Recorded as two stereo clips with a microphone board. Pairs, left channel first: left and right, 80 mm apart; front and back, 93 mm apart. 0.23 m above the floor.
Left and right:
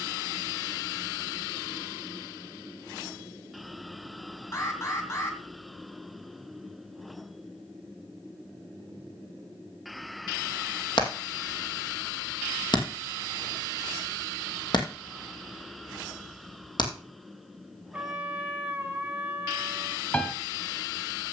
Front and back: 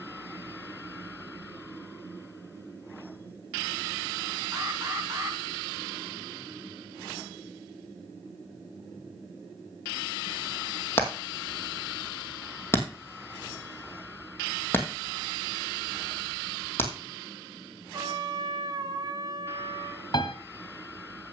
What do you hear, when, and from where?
4.5 s an alarm: 130° left, 2.5 m
11.0 s hammering: 65° left, 2.5 m
17.9 s a trumpet: 160° right, 1.4 m
20.1 s a piano: 25° left, 2 m